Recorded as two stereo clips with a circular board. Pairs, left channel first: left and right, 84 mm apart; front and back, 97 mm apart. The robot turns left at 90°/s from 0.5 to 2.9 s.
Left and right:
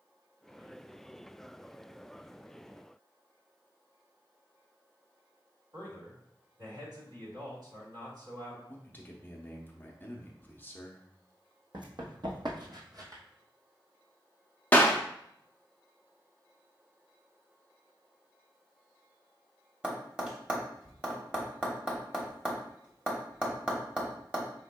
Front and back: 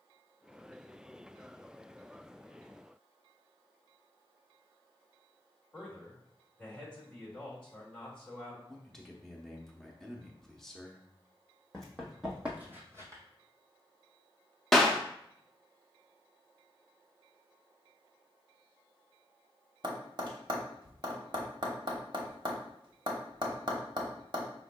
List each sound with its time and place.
5.7 s a man speaking: 85° right, 1.7 m
8.7 s a man speaking: 80° left, 0.7 m
11.7 s running footsteps: 85° right, 1.4 m; by 13.2 s 130° right, 1.2 m
14.7 s a clap: 85° left, 0.6 m
19.8 s tapping: 165° right, 1.0 m